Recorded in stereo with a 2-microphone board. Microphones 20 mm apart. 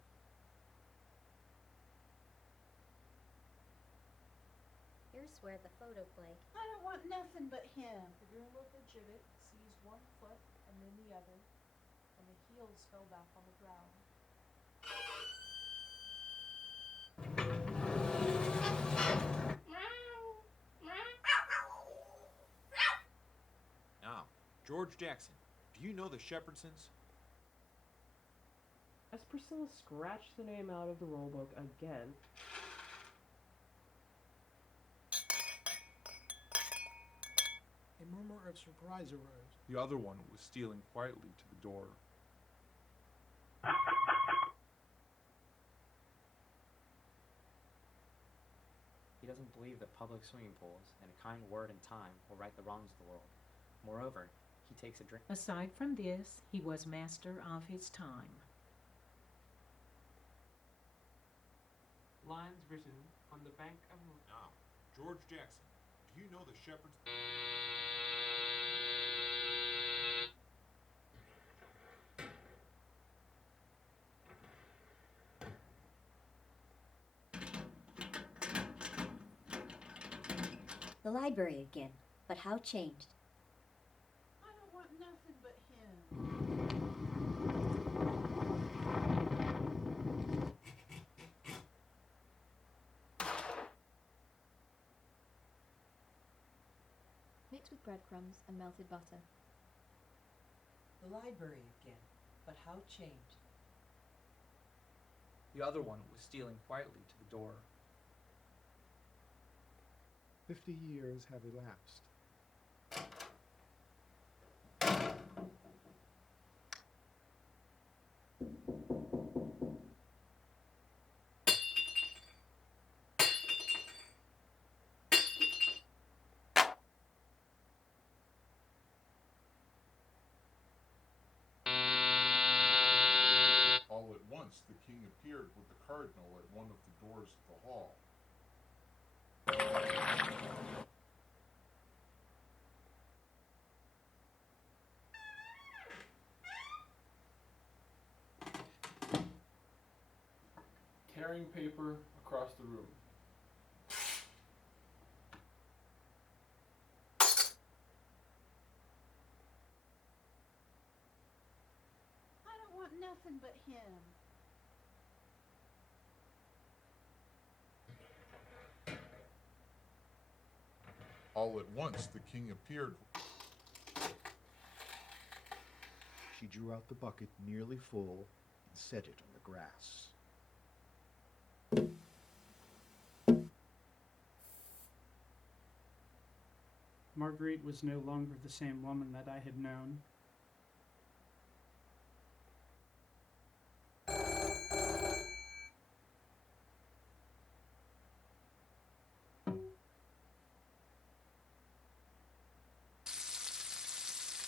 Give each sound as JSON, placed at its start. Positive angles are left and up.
{"t": 5.1, "sound": "a woman speaking", "side_deg": 0, "distance_m": 1.4}
{"t": 6.5, "sound": "a woman speaking", "side_deg": 80, "distance_m": 4.0}
{"t": 8.2, "sound": "a woman speaking", "side_deg": 70, "distance_m": 5.0}
{"t": 14.8, "sound": "a violin", "side_deg": 65, "distance_m": 4.5}
{"t": 17.2, "sound": "a sliding door", "side_deg": 50, "distance_m": 0.9}
{"t": 19.6, "sound": "a cat meowing", "side_deg": 80, "distance_m": 4.5}
{"t": 21.2, "sound": "an explosion", "side_deg": 15, "distance_m": 0.6}
{"t": 24.0, "sound": "a man speaking", "side_deg": -30, "distance_m": 1.0}
{"t": 29.1, "sound": "a woman speaking", "side_deg": 70, "distance_m": 1.3}
{"t": 32.2, "sound": "crushing", "side_deg": 70, "distance_m": 1.9}
{"t": 35.1, "sound": "a clink", "side_deg": -75, "distance_m": 0.5}
{"t": 38.0, "sound": "a man speaking", "side_deg": 10, "distance_m": 1.0}
{"t": 39.7, "sound": "a man speaking", "side_deg": -25, "distance_m": 0.6}
{"t": 43.6, "sound": "an alarm", "side_deg": 50, "distance_m": 4.0}
{"t": 49.2, "sound": "a man speaking", "side_deg": 65, "distance_m": 1.4}
{"t": 55.3, "sound": "a woman speaking", "side_deg": 60, "distance_m": 1.6}
{"t": 62.2, "sound": "a woman speaking", "side_deg": 45, "distance_m": 7.0}
{"t": 64.3, "sound": "a man speaking", "side_deg": 15, "distance_m": 2.5}
{"t": 67.1, "sound": "a buzzer", "side_deg": 45, "distance_m": 6.0}
{"t": 71.1, "sound": "a cupboard door", "side_deg": -45, "distance_m": 1.1}
{"t": 77.3, "sound": "a rattle", "side_deg": -55, "distance_m": 0.9}
{"t": 81.0, "sound": "a woman speaking", "side_deg": 50, "distance_m": 1.5}
{"t": 84.4, "sound": "a woman speaking", "side_deg": 60, "distance_m": 7.5}
{"t": 86.1, "sound": "snoring", "side_deg": 5, "distance_m": 1.3}
{"t": 90.6, "sound": "a zipper", "side_deg": 45, "distance_m": 7.5}
{"t": 93.2, "sound": "a gunshot", "side_deg": 65, "distance_m": 0.7}
{"t": 97.5, "sound": "a woman speaking", "side_deg": -45, "distance_m": 0.9}
{"t": 101.0, "sound": "a woman speaking", "side_deg": 60, "distance_m": 4.5}
{"t": 105.5, "sound": "a man speaking", "side_deg": 45, "distance_m": 2.5}
{"t": 110.5, "sound": "a man speaking", "side_deg": 40, "distance_m": 0.8}
{"t": 112.9, "sound": "a door slam", "side_deg": 20, "distance_m": 3.0}
{"t": 118.4, "sound": "knocking", "side_deg": -35, "distance_m": 0.6}
{"t": 121.5, "sound": "breaking glass", "side_deg": 50, "distance_m": 7.5}
{"t": 126.6, "sound": "a clap", "side_deg": -15, "distance_m": 0.7}
{"t": 131.7, "sound": "a buzzer", "side_deg": -25, "distance_m": 0.6}
{"t": 133.9, "sound": "a man speaking", "side_deg": 70, "distance_m": 6.5}
{"t": 139.5, "sound": "a splash", "side_deg": 55, "distance_m": 0.5}
{"t": 145.1, "sound": "a squeak", "side_deg": 30, "distance_m": 0.9}
{"t": 150.4, "sound": "tearing paper", "side_deg": 85, "distance_m": 5.0}
{"t": 157.2, "sound": "breaking glass", "side_deg": 60, "distance_m": 3.5}
{"t": 162.4, "sound": "a woman speaking", "side_deg": 70, "distance_m": 1.8}
{"t": 167.9, "sound": "a cupboard door", "side_deg": 45, "distance_m": 0.6}
{"t": 171.3, "sound": "a man speaking", "side_deg": -5, "distance_m": 1.1}
{"t": 173.1, "sound": "a crack", "side_deg": 85, "distance_m": 6.5}
{"t": 176.3, "sound": "a man speaking", "side_deg": 65, "distance_m": 0.8}
{"t": 181.7, "sound": "tapping", "side_deg": -20, "distance_m": 0.6}
{"t": 184.4, "sound": "a hiss", "side_deg": 85, "distance_m": 4.5}
{"t": 187.2, "sound": "a man speaking", "side_deg": -5, "distance_m": 1.7}
{"t": 194.1, "sound": "a phone ringing", "side_deg": 25, "distance_m": 3.5}
{"t": 199.5, "sound": "a guitar", "side_deg": 35, "distance_m": 2.0}
{"t": 203.1, "sound": "frying", "side_deg": -35, "distance_m": 0.6}